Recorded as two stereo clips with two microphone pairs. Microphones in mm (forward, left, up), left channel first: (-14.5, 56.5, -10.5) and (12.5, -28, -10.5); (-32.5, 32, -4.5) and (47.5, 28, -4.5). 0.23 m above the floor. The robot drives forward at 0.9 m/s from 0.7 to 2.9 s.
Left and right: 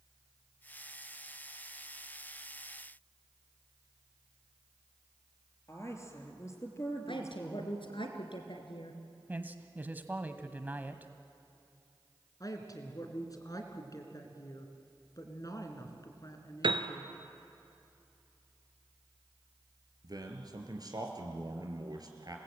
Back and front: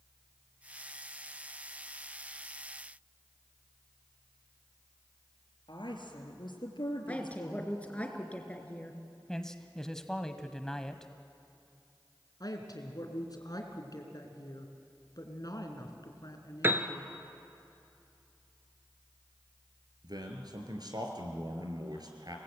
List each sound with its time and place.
5.7 s a woman speaking: 165° left, 4 m
7.1 s a woman speaking: 105° left, 3 m
9.3 s a man speaking: 105° right, 1.0 m
12.4 s a woman speaking: 150° left, 3 m
16.6 s a piano: 60° right, 1.3 m
20.0 s a man speaking: 30° right, 3.5 m